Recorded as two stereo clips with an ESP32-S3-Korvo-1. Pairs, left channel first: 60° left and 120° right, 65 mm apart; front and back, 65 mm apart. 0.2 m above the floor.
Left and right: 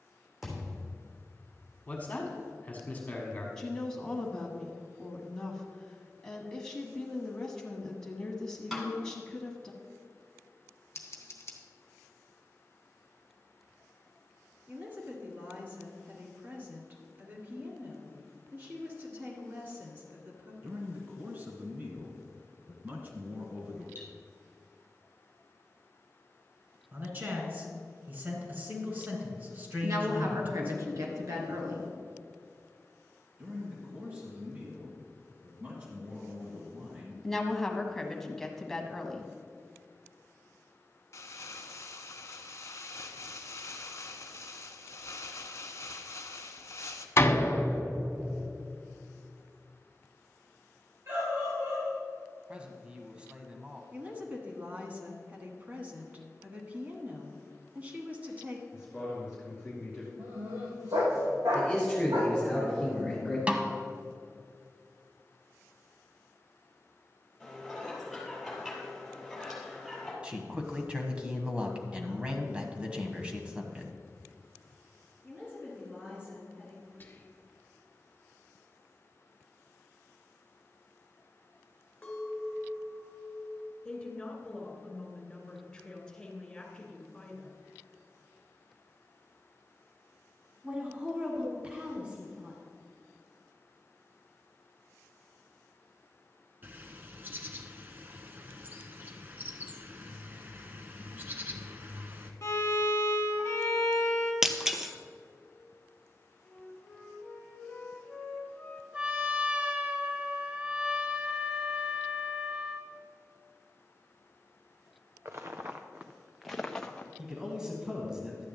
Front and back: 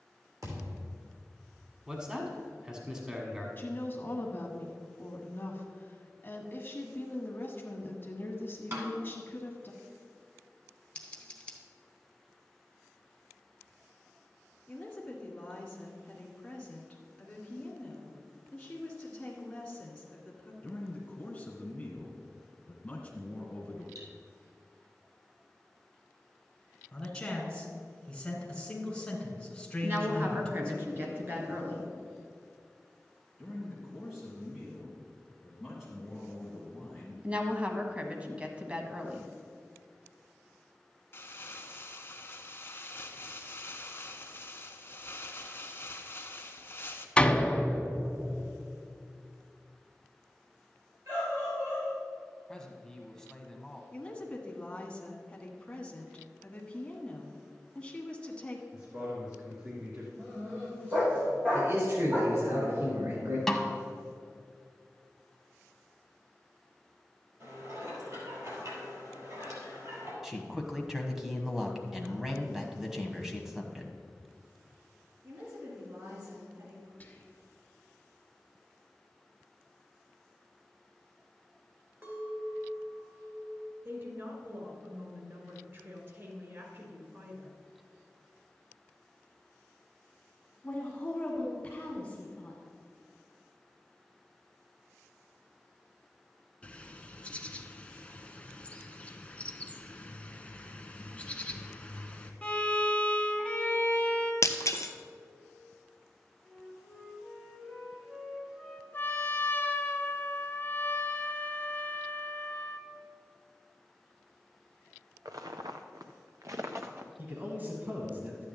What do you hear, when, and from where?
0.4 s a thud: 155° left, 3 m
1.9 s a man speaking: 110° left, 1.3 m
3.6 s a woman speaking: 10° right, 1.4 m
8.7 s a snare drum: 150° left, 2.5 m
10.9 s scissors: 65° left, 1.3 m
14.7 s a woman speaking: 80° right, 1.9 m
20.6 s a man speaking: 65° right, 2 m
23.9 s cutlery clinking: 170° right, 3 m
26.9 s a man speaking: 75° right, 2.5 m
29.8 s a woman speaking: 130° right, 2.5 m
33.4 s a man speaking: 95° right, 1.8 m
37.2 s a woman speaking: 135° left, 1.0 m
41.1 s crumpling: 40° left, 0.8 m
47.2 s a door slam: 65° left, 0.9 m
51.1 s a scream: 150° right, 4 m
52.5 s a man speaking: 70° right, 1.1 m
53.9 s a woman speaking: 65° right, 1.4 m
58.7 s a man speaking: 160° left, 2 m
60.2 s a dog barking: 120° right, 3.5 m
61.5 s a man speaking: 155° left, 4 m
63.5 s a snare drum: 75° right, 0.9 m
67.4 s dishes clattering: 150° left, 3 m
70.2 s a man speaking: 110° right, 1.1 m
75.2 s a woman speaking: 175° left, 3.5 m
77.0 s whispering: 40° left, 1.1 m
82.0 s a clink: 140° left, 2 m
83.8 s a woman speaking: 140° left, 2 m
90.6 s a woman speaking: 60° right, 1.7 m
96.6 s a bird: 70° right, 0.7 m
102.4 s a violin: 65° left, 0.8 m
104.4 s breaking glass: 35° right, 0.7 m
106.4 s a flute: 120° left, 1.5 m
108.9 s a trumpet: 55° right, 0.6 m
115.2 s footsteps: 165° right, 1.0 m; by 117.1 s 130° left, 1.0 m
117.2 s a man speaking: 175° left, 1.2 m